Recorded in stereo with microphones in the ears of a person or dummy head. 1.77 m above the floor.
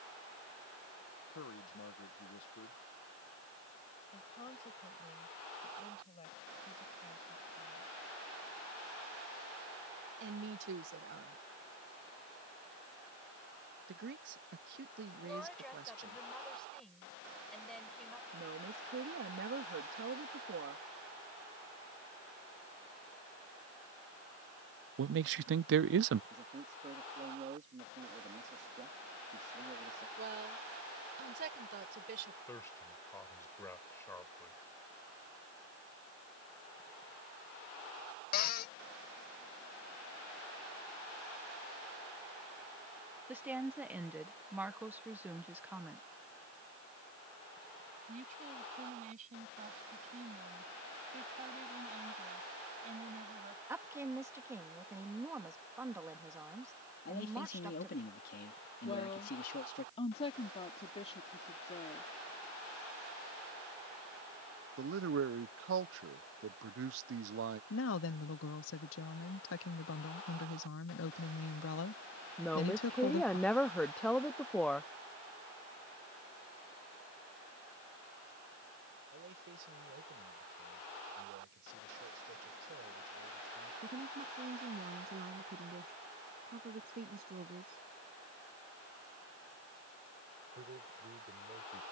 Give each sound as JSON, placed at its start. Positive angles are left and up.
{"t": 1.3, "sound": "a man speaking", "side_deg": 75}
{"t": 4.1, "sound": "a woman speaking", "side_deg": 40}
{"t": 10.2, "sound": "a woman speaking", "side_deg": -75}
{"t": 13.9, "sound": "a man speaking", "side_deg": -60}
{"t": 15.2, "sound": "a woman speaking", "side_deg": 0}
{"t": 18.3, "sound": "a woman speaking", "side_deg": -65}
{"t": 25.0, "sound": "a man speaking", "side_deg": -70}
{"t": 26.3, "sound": "a man speaking", "side_deg": -40}
{"t": 30.2, "sound": "a woman speaking", "side_deg": -50}
{"t": 32.5, "sound": "a man speaking", "side_deg": 10}
{"t": 38.3, "sound": "a cupboard door", "side_deg": 50}
{"t": 43.3, "sound": "a woman speaking", "side_deg": -10}
{"t": 48.1, "sound": "a woman speaking", "side_deg": -40}
{"t": 53.7, "sound": "a woman speaking", "side_deg": -15}
{"t": 57.0, "sound": "a man speaking", "side_deg": 55}
{"t": 58.9, "sound": "a woman speaking", "side_deg": 30}
{"t": 64.8, "sound": "a man speaking", "side_deg": -80}
{"t": 67.7, "sound": "a woman speaking", "side_deg": 80}
{"t": 72.4, "sound": "a woman speaking", "side_deg": 5}
{"t": 79.1, "sound": "a man speaking", "side_deg": -65}
{"t": 83.8, "sound": "a woman speaking", "side_deg": -50}
{"t": 90.5, "sound": "a man speaking", "side_deg": -50}